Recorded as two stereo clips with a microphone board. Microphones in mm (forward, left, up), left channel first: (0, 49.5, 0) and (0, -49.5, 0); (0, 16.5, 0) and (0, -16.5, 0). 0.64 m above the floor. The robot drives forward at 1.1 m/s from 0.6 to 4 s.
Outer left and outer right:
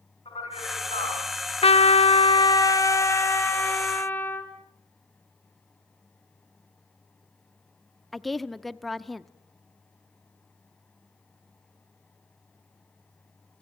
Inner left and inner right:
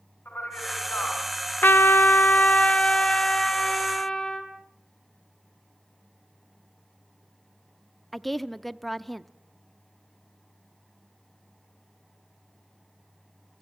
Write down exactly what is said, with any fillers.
I gave him a good broad hint.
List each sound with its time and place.
0.2 s a man speaking: 75° left (ahead or behind), 6.5 m; by 1.5 s 80° left, 6.5 m
1.6 s a trumpet: 75° left (ahead or behind), 0.8 m; by 4.5 s 20° left (ahead or behind), 2.5 m
8.1 s a woman speaking: centre (ahead or behind), 0.9 m